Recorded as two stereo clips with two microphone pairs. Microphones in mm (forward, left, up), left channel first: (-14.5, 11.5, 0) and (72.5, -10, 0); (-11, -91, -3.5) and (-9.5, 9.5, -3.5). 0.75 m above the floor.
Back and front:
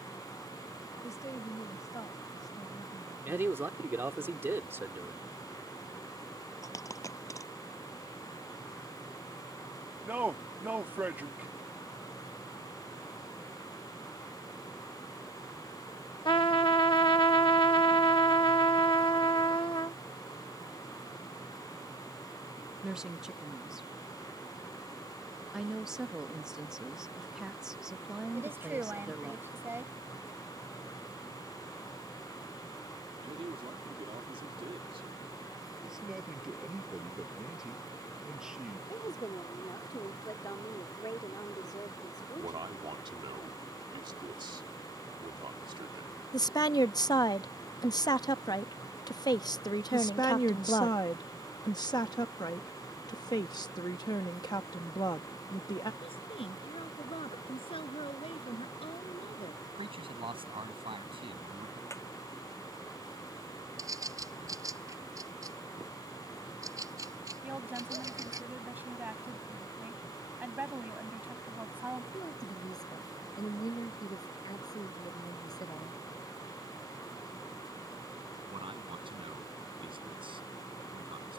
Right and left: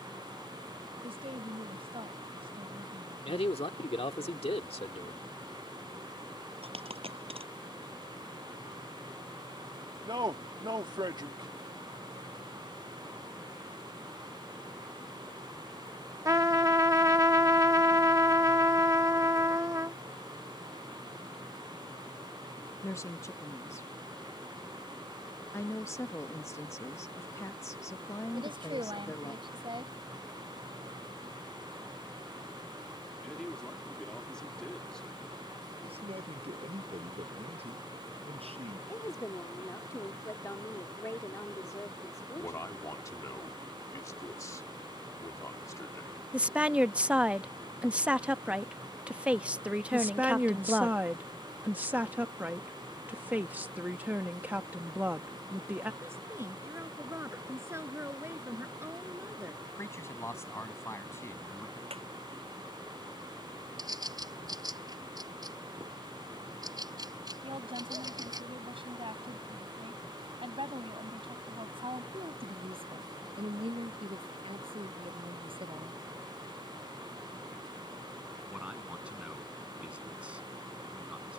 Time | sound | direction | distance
1.0 | a woman speaking | 110° left | ?
3.2 | a man speaking | 75° right | ?
6.6 | a dropped coin | 110° left | ?
10.0 | a man speaking | 50° left | ?
16.2 | a trumpet | 145° left | ?
22.8 | a woman speaking | 85° right | ?
28.3 | a woman speaking | 50° left | ?
33.2 | a man speaking | 10° right | ?
35.8 | a man speaking | 70° left | ?
38.9 | a woman speaking | 150° right | ?
42.4 | a man speaking | 35° right | ?
46.3 | a woman speaking | 170° left | ?
49.9 | a woman speaking | 160° left | ?
56.0 | a woman speaking | 155° left | ?
59.6 | a man speaking | 30° right | ?
61.9 | a squeak | 110° left | ?
63.8 | a bird | 40° left | ?
67.4 | a woman speaking | 55° left | ?
72.1 | a woman speaking | 120° left | ?
78.5 | a man speaking | 10° left | ?